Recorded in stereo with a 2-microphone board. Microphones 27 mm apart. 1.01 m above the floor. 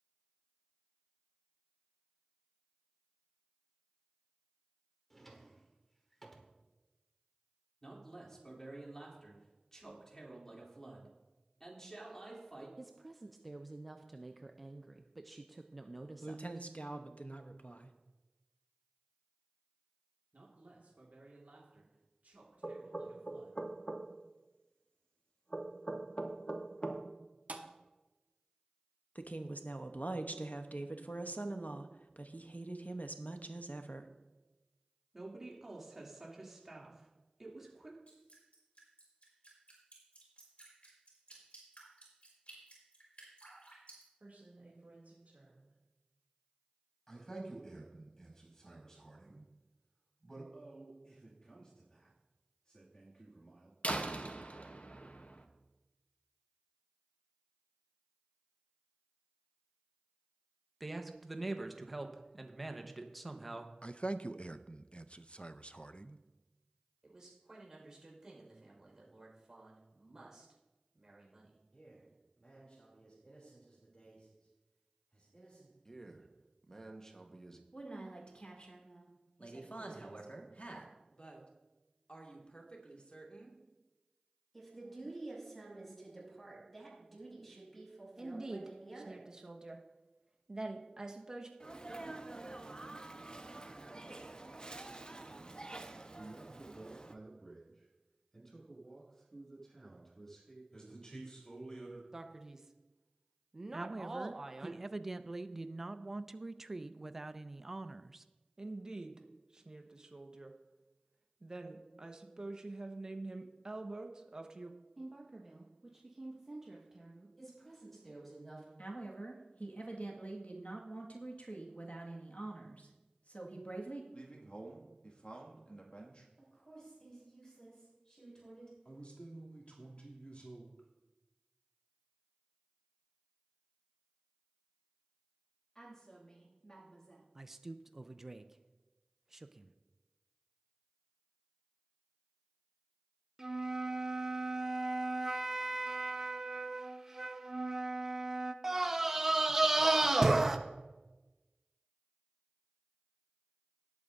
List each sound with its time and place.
5.1 s a drawer: 5° left (ahead or behind), 1.3 m
7.8 s a man speaking: 20° left (ahead or behind), 3 m
12.8 s a woman speaking: centre (ahead or behind), 0.5 m
16.2 s a man speaking: 60° left (ahead or behind), 0.9 m
20.3 s a man speaking: 80° right, 2.0 m
22.6 s knocking: 40° left (ahead or behind), 1.1 m
27.5 s a thud: 60° right (ahead or behind), 0.9 m
29.1 s a woman speaking: 75° left (ahead or behind), 0.9 m
35.1 s a woman speaking: 10° right (ahead or behind), 2.5 m
38.1 s dripping: 45° left (ahead or behind), 4.5 m
44.2 s a woman speaking: 85° right, 2.5 m
47.1 s a man speaking: 20° left (ahead or behind), 5.5 m
50.5 s a man speaking: 30° left (ahead or behind), 2 m
53.8 s a door slam: 60° left (ahead or behind), 0.9 m
60.8 s a man speaking: centre (ahead or behind), 1.0 m
63.8 s a man speaking: 45° left (ahead or behind), 0.5 m
67.0 s a man speaking: 20° right (ahead or behind), 4.5 m
71.7 s a man speaking: 35° left (ahead or behind), 3 m
75.8 s a man speaking: 20° left (ahead or behind), 1.2 m
77.7 s a woman speaking: 40° left (ahead or behind), 2.5 m
79.4 s a man speaking: 60° left (ahead or behind), 1.7 m
81.1 s a woman speaking: 40° left (ahead or behind), 2 m
84.5 s a woman speaking: 5° left (ahead or behind), 6 m
88.2 s a woman speaking: 25° right (ahead or behind), 1.2 m
91.6 s a sneeze: 30° left (ahead or behind), 0.9 m
96.2 s a man speaking: 15° left (ahead or behind), 6 m
100.7 s a man speaking: 30° left (ahead or behind), 4 m
102.1 s a man speaking: 15° right (ahead or behind), 0.9 m
103.7 s a woman speaking: 10° right (ahead or behind), 0.5 m
108.6 s a woman speaking: 30° right (ahead or behind), 1.1 m
115.0 s a woman speaking: 15° right (ahead or behind), 1.3 m
117.4 s a woman speaking: 5° left (ahead or behind), 6 m
118.8 s a woman speaking: 55° left (ahead or behind), 1.7 m
124.1 s a man speaking: 45° left (ahead or behind), 2 m
126.4 s a woman speaking: 20° left (ahead or behind), 6.5 m
128.8 s a man speaking: 45° left (ahead or behind), 2.5 m
135.8 s a woman speaking: 25° left (ahead or behind), 2 m
137.3 s a man speaking: 10° right (ahead or behind), 0.5 m
143.4 s a flute: 20° right (ahead or behind), 0.7 m
148.6 s a scream: 10° right (ahead or behind), 1.0 m